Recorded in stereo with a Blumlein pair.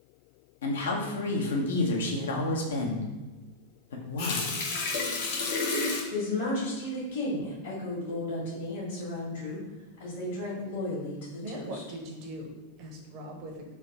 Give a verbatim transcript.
And how free from either she had always been. But why? His Majesty the King, echoed Lord Antony and Sir Andrew, as they drank loyally to the toast. What did you do? asked Rob with a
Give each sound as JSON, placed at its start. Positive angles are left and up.
{"t": 0.6, "sound": "a man speaking", "azimuth_deg": 65, "distance_m": 0.9}
{"t": 4.2, "sound": "a running tap", "azimuth_deg": 50, "distance_m": 0.9}
{"t": 6.1, "sound": "a woman speaking", "azimuth_deg": 55, "distance_m": 1.6}
{"t": 11.4, "sound": "a woman speaking", "azimuth_deg": -40, "distance_m": 0.8}